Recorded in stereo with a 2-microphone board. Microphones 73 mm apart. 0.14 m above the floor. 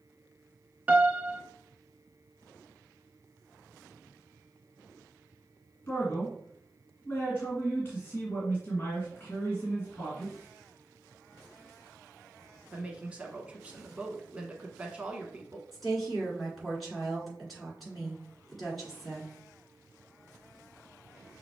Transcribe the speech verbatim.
Fargo, may I trouble you to see what Mister Myers carries in his pocket? I'm making several trips in the boat. Linda could fetch all your people. Stay here, my poor child, and talk to me, the Duchess said.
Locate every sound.
0.9 s a piano: 20° right (ahead or behind), 0.6 m
5.9 s a man speaking: 25° left (ahead or behind), 2.0 m
12.7 s a woman speaking: 20° right (ahead or behind), 1.0 m
15.7 s a woman speaking: centre (ahead or behind), 2 m